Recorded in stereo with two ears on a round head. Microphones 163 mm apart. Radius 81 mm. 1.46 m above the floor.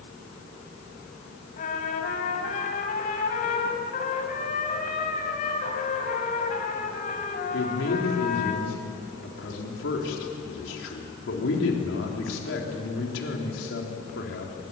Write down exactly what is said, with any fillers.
It made the Indians a present first, it is true, but we did not expect any return except perhaps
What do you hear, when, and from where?
1.6 s a trumpet: 45° left (ahead or behind), 3.5 m
7.5 s a man speaking: 70° left (ahead or behind), 4 m